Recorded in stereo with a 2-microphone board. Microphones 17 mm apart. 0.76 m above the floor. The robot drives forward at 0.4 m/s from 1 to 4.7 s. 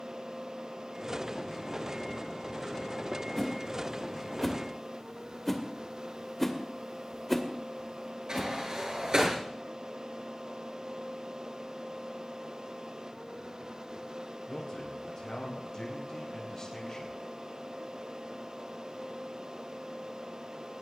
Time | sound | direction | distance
3.4 | a whoosh | 10° left (ahead or behind) | 2.5 m
8.3 | a sliding door | 45° right (ahead or behind) | 6 m
14.5 | a man speaking | 35° left (ahead or behind) | 4.5 m